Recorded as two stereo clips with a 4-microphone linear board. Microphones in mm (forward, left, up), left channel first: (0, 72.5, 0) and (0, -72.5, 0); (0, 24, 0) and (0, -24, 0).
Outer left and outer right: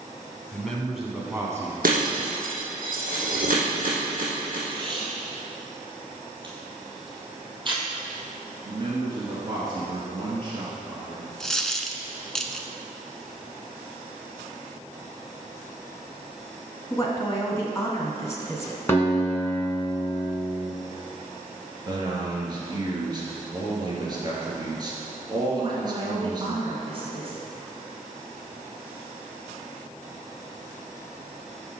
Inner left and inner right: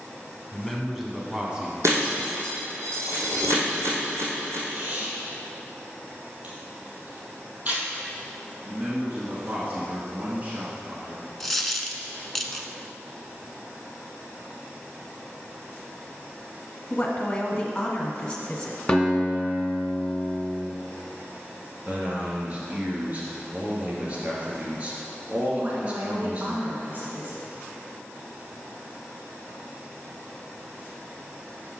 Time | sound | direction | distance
0.5 | a man speaking | 10° left (ahead or behind) | 1.5 m
1.8 | breaking glass | 80° right | 3 m
4.6 | tape being pulled | 35° right (ahead or behind) | 2 m
8.7 | a man speaking | 40° right (ahead or behind) | 1.7 m
11.4 | a dropped coin | 5° left (ahead or behind) | 0.7 m
16.9 | a woman speaking | 20° left (ahead or behind) | 1.2 m
18.9 | a guitar | 15° left (ahead or behind) | 1.7 m
21.8 | a man speaking | 30° right (ahead or behind) | 3 m
25.6 | a woman speaking | 40° right (ahead or behind) | 1.7 m